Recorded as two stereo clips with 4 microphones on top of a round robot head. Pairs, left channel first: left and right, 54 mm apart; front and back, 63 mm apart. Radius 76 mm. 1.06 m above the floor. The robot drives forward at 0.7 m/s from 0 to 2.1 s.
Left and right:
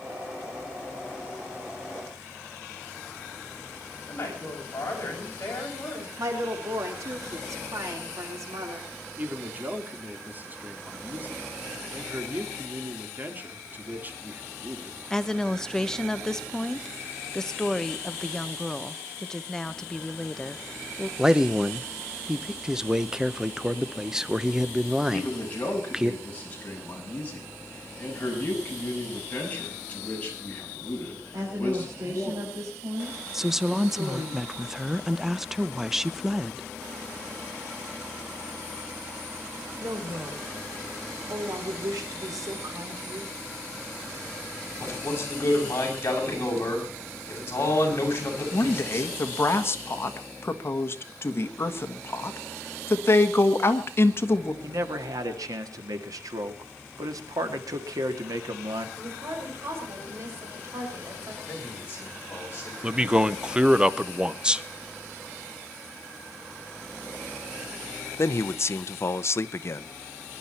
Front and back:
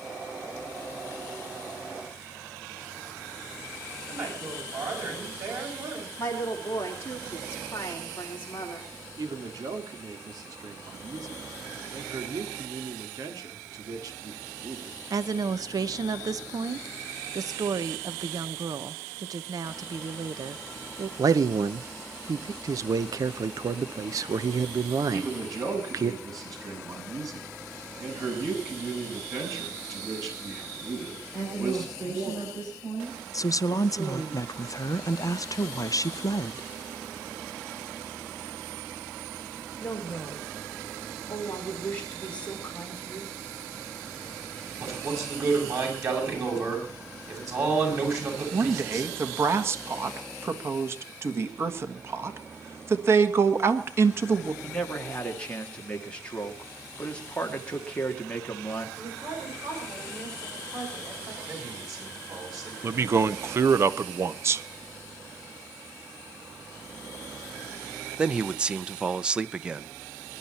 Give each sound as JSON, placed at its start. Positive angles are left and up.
{"t": 4.1, "sound": "a woman speaking", "azimuth_deg": 140, "distance_m": 7.0}
{"t": 6.2, "sound": "a woman speaking", "azimuth_deg": -60, "distance_m": 3.5}
{"t": 9.2, "sound": "a man speaking", "azimuth_deg": -145, "distance_m": 2.0}
{"t": 15.1, "sound": "a woman speaking", "azimuth_deg": 170, "distance_m": 1.0}
{"t": 21.2, "sound": "a man speaking", "azimuth_deg": -165, "distance_m": 0.8}
{"t": 25.1, "sound": "a man speaking", "azimuth_deg": 150, "distance_m": 6.5}
{"t": 31.3, "sound": "a woman speaking", "azimuth_deg": -120, "distance_m": 6.0}
{"t": 33.3, "sound": "a woman speaking", "azimuth_deg": -5, "distance_m": 0.6}
{"t": 39.8, "sound": "a woman speaking", "azimuth_deg": -75, "distance_m": 3.5}
{"t": 44.8, "sound": "a man speaking", "azimuth_deg": 135, "distance_m": 7.0}
{"t": 48.5, "sound": "a woman speaking", "azimuth_deg": 130, "distance_m": 1.7}
{"t": 54.6, "sound": "a man speaking", "azimuth_deg": -75, "distance_m": 1.8}
{"t": 59.0, "sound": "a woman speaking", "azimuth_deg": -125, "distance_m": 5.0}
{"t": 61.5, "sound": "a man speaking", "azimuth_deg": 140, "distance_m": 9.5}
{"t": 62.8, "sound": "a man speaking", "azimuth_deg": -155, "distance_m": 0.9}
{"t": 68.2, "sound": "a man speaking", "azimuth_deg": 105, "distance_m": 0.8}